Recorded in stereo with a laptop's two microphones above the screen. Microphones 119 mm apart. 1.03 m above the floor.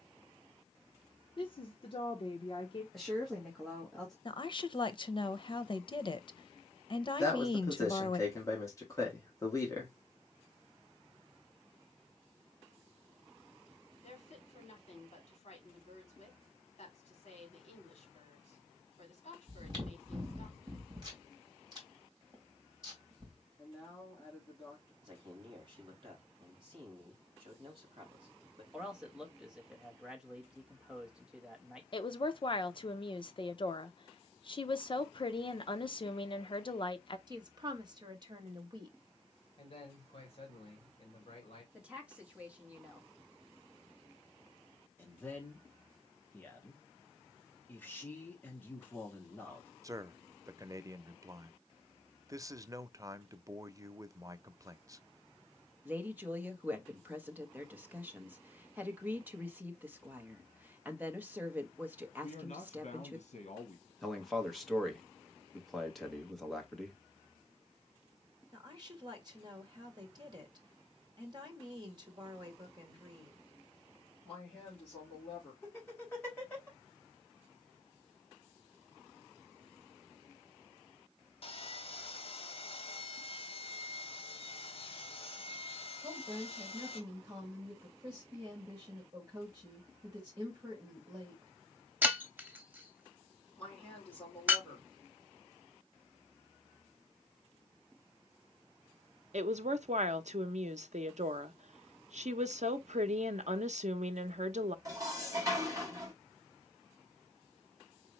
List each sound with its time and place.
1.4 s a woman speaking: 45° left (ahead or behind), 0.7 m
2.9 s a woman speaking: centre (ahead or behind), 1.2 m
4.2 s a woman speaking: 45° left (ahead or behind), 0.6 m
7.2 s a man speaking: 25° left (ahead or behind), 1.3 m
14.0 s a woman speaking: 60° left (ahead or behind), 2.5 m
19.5 s chewing: 40° right (ahead or behind), 2.5 m
23.6 s a man speaking: 15° left (ahead or behind), 1.6 m
25.0 s a man speaking: 45° right (ahead or behind), 1.9 m
28.7 s a man speaking: 5° right (ahead or behind), 1.1 m
31.9 s a woman speaking: 45° left (ahead or behind), 0.5 m
37.3 s a woman speaking: 40° right (ahead or behind), 0.9 m
39.6 s a man speaking: 50° left (ahead or behind), 1.8 m
41.7 s a woman speaking: 10° right (ahead or behind), 1.7 m
45.0 s a man speaking: 15° left (ahead or behind), 0.9 m
49.8 s a man speaking: 30° right (ahead or behind), 0.5 m
55.9 s a woman speaking: 15° right (ahead or behind), 0.8 m
62.2 s a man speaking: 80° left, 1.2 m
64.0 s a man speaking: centre (ahead or behind), 1.0 m
68.5 s a woman speaking: 35° right (ahead or behind), 1.5 m
74.2 s a woman speaking: 10° left (ahead or behind), 2.5 m
75.6 s laughter: 15° left (ahead or behind), 4 m
81.4 s sawing: 55° left (ahead or behind), 1.0 m
86.0 s a woman speaking: 35° right (ahead or behind), 2 m
92.0 s breaking glass: 15° right (ahead or behind), 0.7 m
93.6 s a woman speaking: 10° left (ahead or behind), 3 m
99.3 s a woman speaking: 75° right (ahead or behind), 0.6 m
104.8 s dishes clattering: 30° right (ahead or behind), 1.3 m